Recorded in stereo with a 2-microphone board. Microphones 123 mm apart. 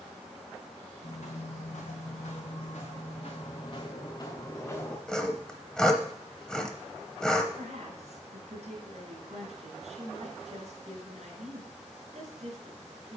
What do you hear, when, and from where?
1.0 s footsteps: 80° left, 3 m; by 5.0 s 15° left (ahead or behind), 1.5 m
5.1 s sawing: 5° left (ahead or behind), 1.0 m
7.5 s a woman speaking: 60° right (ahead or behind), 3.5 m